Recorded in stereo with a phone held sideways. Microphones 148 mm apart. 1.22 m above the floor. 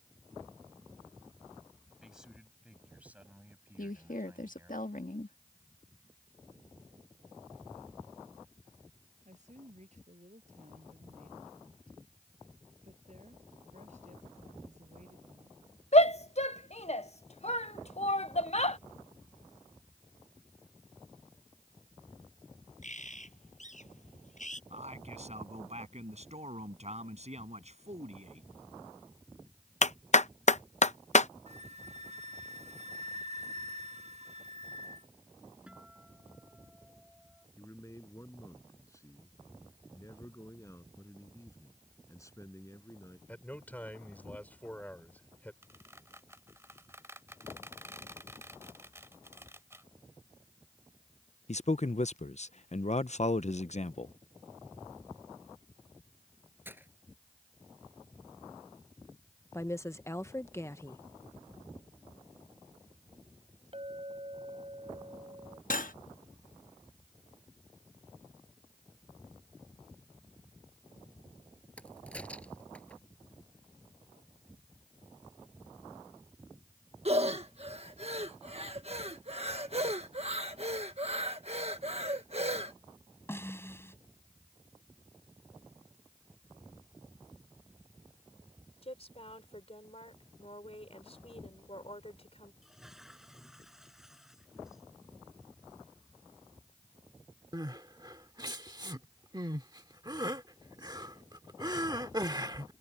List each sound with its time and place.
2.0 s a man speaking: 5° right (ahead or behind); by 4.8 s 20° right (ahead or behind)
3.8 s a woman speaking: 65° left (ahead or behind)
9.2 s a woman speaking: 50° right (ahead or behind)
15.9 s a shout: 45° left (ahead or behind)
22.8 s a bird: 55° left (ahead or behind)
24.7 s a man speaking: 45° right (ahead or behind)
29.8 s a clap: 50° left (ahead or behind)
31.5 s a flute: 50° right (ahead or behind)
35.7 s a guitar: 5° right (ahead or behind)
37.6 s a man speaking: 20° left (ahead or behind)
43.3 s a man speaking: 10° left (ahead or behind)
45.6 s a squeak: 20° right (ahead or behind)
51.5 s a man speaking: 50° left (ahead or behind)
56.6 s breaking glass: 15° right (ahead or behind)
59.5 s a woman speaking: 20° left (ahead or behind)
63.7 s a clink: 40° right (ahead or behind)
65.7 s cutlery clinking: 65° left (ahead or behind)
71.8 s a crack: 10° left (ahead or behind)
77.0 s breathing: 45° right (ahead or behind)
83.3 s a snare drum: 15° left (ahead or behind)
88.8 s a woman speaking: 45° left (ahead or behind)
92.6 s a toilet flushing: centre (ahead or behind)
97.5 s crying: 30° right (ahead or behind)